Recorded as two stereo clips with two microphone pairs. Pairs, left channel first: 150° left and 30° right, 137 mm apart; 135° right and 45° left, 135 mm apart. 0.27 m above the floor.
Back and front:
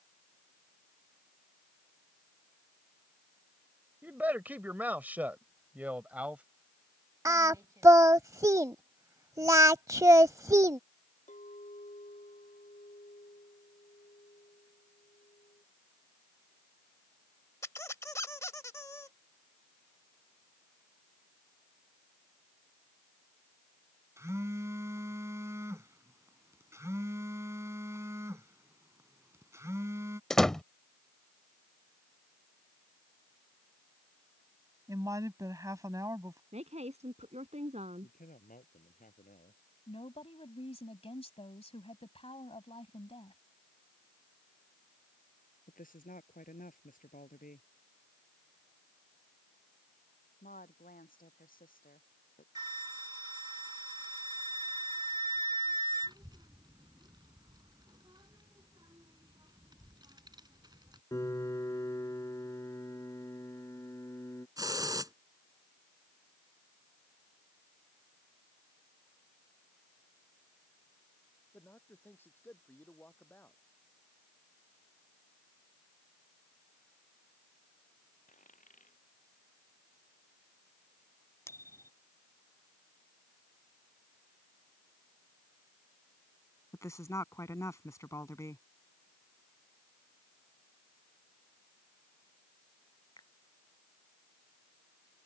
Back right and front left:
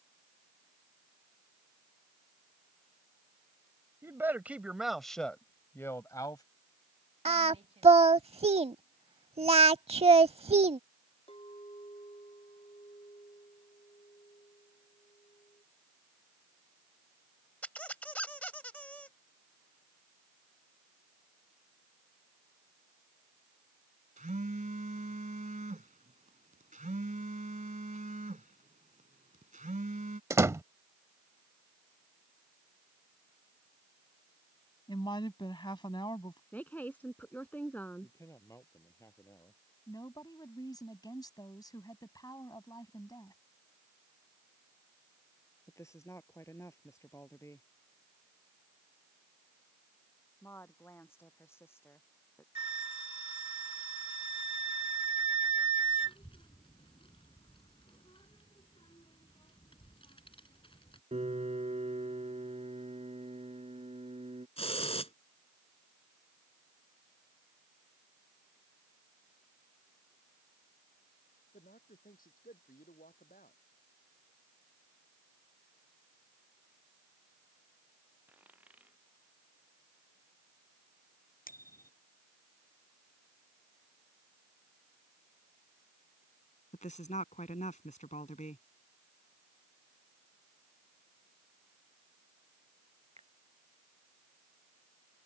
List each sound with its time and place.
4.0 s a man speaking: 25° left; by 6.4 s 100° right
7.2 s singing: 30° left
11.3 s a clink: straight behind
17.6 s a squeak: 165° left
24.2 s a phone buzzing: 40° left
30.3 s a door slam: 70° left
34.9 s a woman speaking: 90° right
36.5 s a woman speaking: 55° right
38.0 s a man speaking: 160° left
39.9 s a woman speaking: 175° left
45.7 s a woman speaking: 155° left
50.4 s a woman speaking: 155° left
52.5 s a flute: 90° right
56.0 s a child speaking: 85° right
61.1 s a piano: 85° left
64.6 s a hiss: 90° right
71.5 s a man speaking: 135° right
78.3 s a dropped coin: 125° left
81.5 s a bicycle bell: 140° right
86.7 s a woman speaking: 145° right
93.2 s a finger snap: 90° left